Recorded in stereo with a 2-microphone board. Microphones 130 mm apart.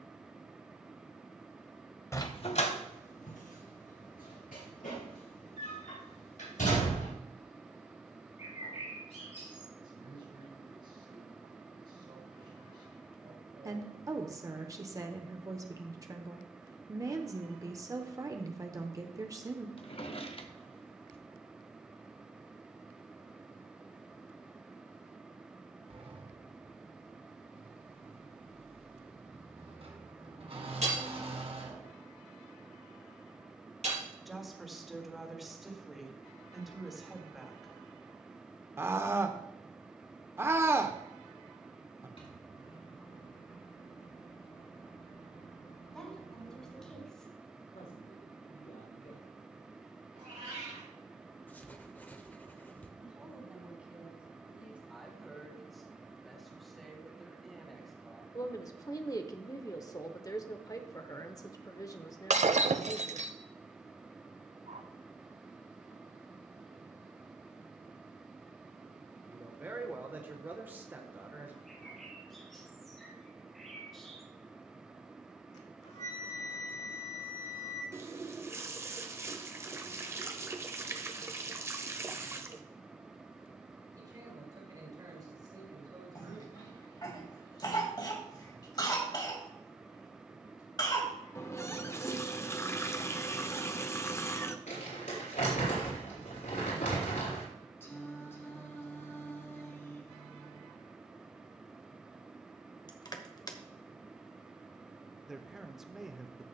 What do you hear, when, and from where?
2.1 s a dog barking: 20° left (ahead or behind), 0.7 m; by 7.1 s 85° left, 7.5 m
8.4 s a bird: 65° left (ahead or behind), 4.5 m
9.8 s a man speaking: 40° right (ahead or behind), 4 m
13.7 s a woman speaking: 25° right (ahead or behind), 0.9 m
19.8 s a drawer: 45° left (ahead or behind), 0.9 m
25.9 s a sliding door: 50° right (ahead or behind), 2.0 m
30.8 s hammering: 60° right (ahead or behind), 4 m
34.2 s a woman speaking: centre (ahead or behind), 1.6 m
38.8 s a scream: 20° right (ahead or behind), 0.8 m
42.2 s a microwave: 45° left (ahead or behind), 3 m
45.9 s a woman speaking: 5° left (ahead or behind), 3.5 m
47.7 s a man speaking: 70° left (ahead or behind), 3.5 m
50.1 s a cat meowing: 75° right (ahead or behind), 4.5 m
51.5 s writing: 10° left (ahead or behind), 0.9 m
53.0 s a woman speaking: 10° right (ahead or behind), 3 m
54.9 s a woman speaking: centre (ahead or behind), 1.8 m
58.3 s a woman speaking: 25° left (ahead or behind), 0.9 m
62.3 s breaking glass: 65° right (ahead or behind), 0.7 m
64.7 s a whoosh: 60° right (ahead or behind), 0.9 m
69.3 s a man speaking: 15° right (ahead or behind), 1.2 m
71.7 s a bird: centre (ahead or behind), 3.5 m
75.5 s a flute: 70° left (ahead or behind), 5.5 m
77.9 s a running tap: 20° right (ahead or behind), 0.9 m
83.9 s a man speaking: 30° right (ahead or behind), 4.5 m
86.2 s a cough: 30° left (ahead or behind), 2 m
91.3 s a running tap: 20° left (ahead or behind), 0.6 m
94.7 s crumpling: 75° left (ahead or behind), 5 m
97.8 s singing: 20° left (ahead or behind), 1.5 m
102.9 s crushing: 30° left (ahead or behind), 1.0 m
105.3 s a man speaking: 5° right (ahead or behind), 0.8 m